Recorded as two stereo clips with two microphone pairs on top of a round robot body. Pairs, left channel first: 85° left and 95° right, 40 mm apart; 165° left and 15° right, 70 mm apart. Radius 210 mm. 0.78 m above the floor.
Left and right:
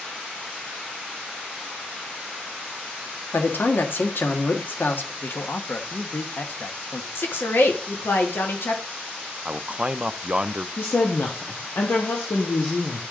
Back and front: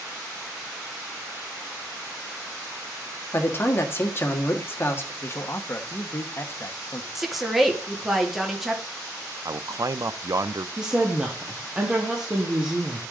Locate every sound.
3.3 s a man speaking: 110° left, 1.7 m
5.2 s a man speaking: 115° left, 1.3 m
7.2 s a woman speaking: 75° left, 2.5 m
9.4 s a man speaking: 35° right, 0.7 m
10.8 s a woman speaking: 65° left, 1.7 m